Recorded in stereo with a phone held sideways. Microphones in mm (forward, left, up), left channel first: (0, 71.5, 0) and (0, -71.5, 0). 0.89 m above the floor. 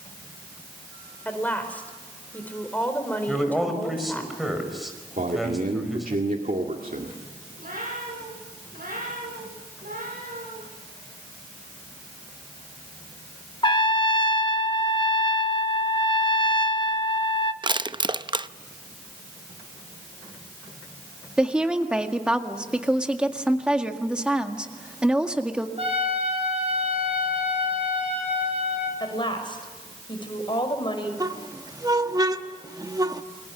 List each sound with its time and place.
1.2 s a woman speaking: 10° left (ahead or behind), 4 m
3.3 s a man speaking: centre (ahead or behind), 5 m
5.2 s a man speaking: 75° right (ahead or behind), 2 m
7.6 s a cat meowing: 80° right, 9.5 m
13.6 s a trumpet: 35° left (ahead or behind), 1.1 m
17.6 s crushing: 35° right (ahead or behind), 0.5 m
21.4 s a woman speaking: 5° right (ahead or behind), 1.8 m
25.8 s a trumpet: 40° right (ahead or behind), 5.5 m
29.0 s a woman speaking: 35° left (ahead or behind), 5 m
31.2 s a squeak: 25° right (ahead or behind), 0.9 m